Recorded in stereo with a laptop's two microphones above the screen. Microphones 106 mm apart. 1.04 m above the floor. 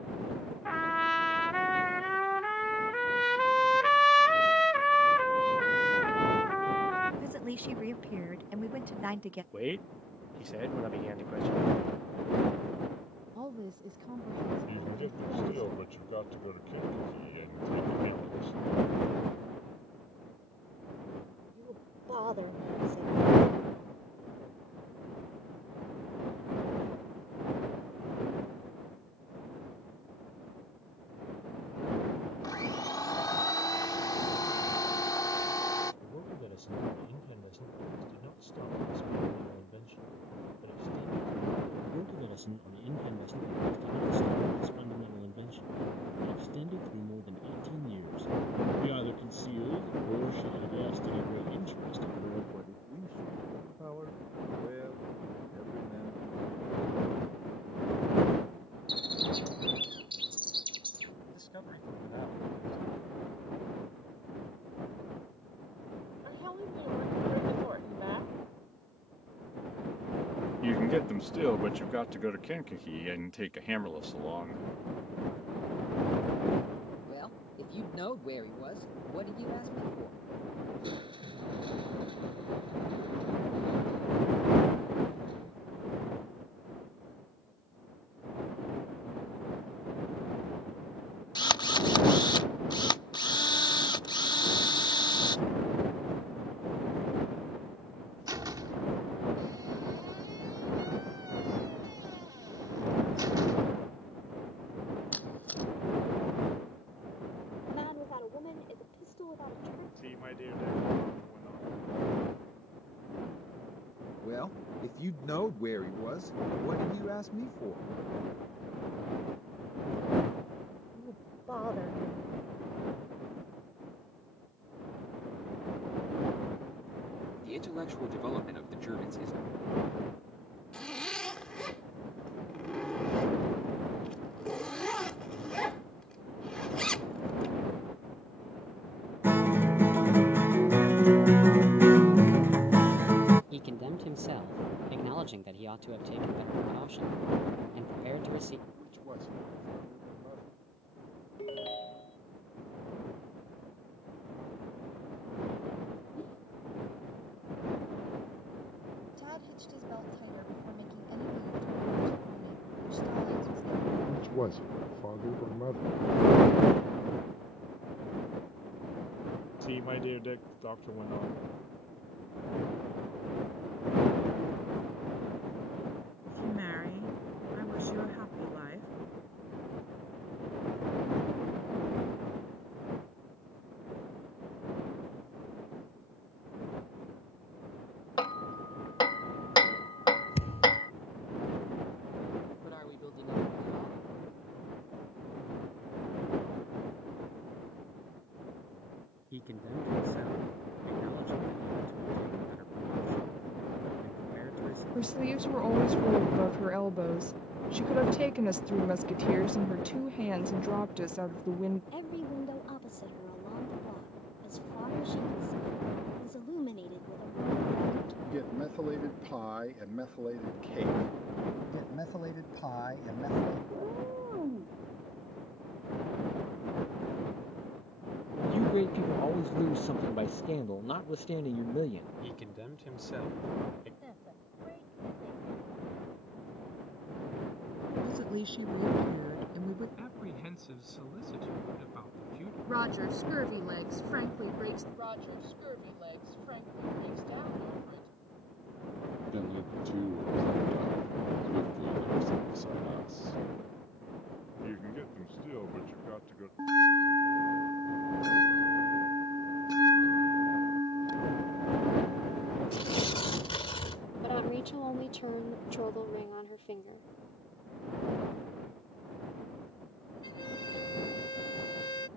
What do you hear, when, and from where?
0.7 s a trumpet: centre (ahead or behind)
7.2 s a woman speaking: 15° right (ahead or behind)
9.5 s a man speaking: 5° right (ahead or behind)
13.3 s a woman speaking: 40° right (ahead or behind)
14.7 s a man speaking: 85° left
21.6 s a woman speaking: 80° right
32.4 s a blender: 35° left (ahead or behind)
36.0 s a man speaking: 70° left (ahead or behind)
41.8 s a man speaking: 80° right
48.8 s a man speaking: 75° left (ahead or behind)
52.5 s a man speaking: 20° right (ahead or behind)
58.9 s a bird: 50° right (ahead or behind)
61.3 s a man speaking: 40° left (ahead or behind)
66.2 s a woman speaking: 45° right (ahead or behind)
70.6 s a man speaking: 5° right (ahead or behind)
77.1 s a man speaking: 50° left (ahead or behind)
80.8 s crushing: 50° right (ahead or behind)
91.3 s a drill: 45° left (ahead or behind)
98.3 s a door slam: 35° right (ahead or behind)
105.1 s a camera shutter: 15° left (ahead or behind)
107.7 s a woman speaking: 70° left (ahead or behind)
110.0 s a man speaking: 15° left (ahead or behind)
114.2 s a man speaking: 30° left (ahead or behind)
120.9 s a woman speaking: 5° left (ahead or behind)
127.4 s a man speaking: 5° right (ahead or behind)
130.7 s a zipper: 10° left (ahead or behind)
139.2 s a guitar: 20° right (ahead or behind)
143.5 s a man speaking: 70° right (ahead or behind)
148.7 s a man speaking: 60° right (ahead or behind)
151.4 s a ringtone: 65° left (ahead or behind)
156.2 s a whoosh: 15° left (ahead or behind)
159.2 s a woman speaking: 45° right (ahead or behind)
164.0 s a man speaking: 45° left (ahead or behind)
169.6 s a man speaking: 65° left (ahead or behind)
176.2 s a woman speaking: 20° right (ahead or behind)
188.2 s hammering: 45° left (ahead or behind)
190.3 s a thud: 70° left (ahead or behind)
192.6 s a man speaking: 40° left (ahead or behind)
199.3 s a man speaking: 20° right (ahead or behind)
204.9 s a woman speaking: 10° right (ahead or behind)
211.9 s a woman speaking: 55° left (ahead or behind)
218.2 s a man speaking: 10° right (ahead or behind)
221.7 s a man speaking: 35° left (ahead or behind)
223.7 s a cat meowing: 60° right (ahead or behind)
228.5 s a man speaking: 70° left (ahead or behind)
232.2 s a man speaking: centre (ahead or behind)
234.0 s a woman speaking: 5° right (ahead or behind)
238.0 s a woman speaking: 50° right (ahead or behind)
240.0 s a man speaking: centre (ahead or behind)
242.7 s a woman speaking: 35° right (ahead or behind)
244.9 s a woman speaking: 50° right (ahead or behind)
249.3 s a man speaking: 70° right (ahead or behind)
254.6 s a man speaking: 15° left (ahead or behind)
256.6 s a bell: 35° right (ahead or behind)
262.7 s tearing paper: 60° left (ahead or behind)
264.2 s a woman speaking: 70° left (ahead or behind)
270.2 s a violin: 45° left (ahead or behind)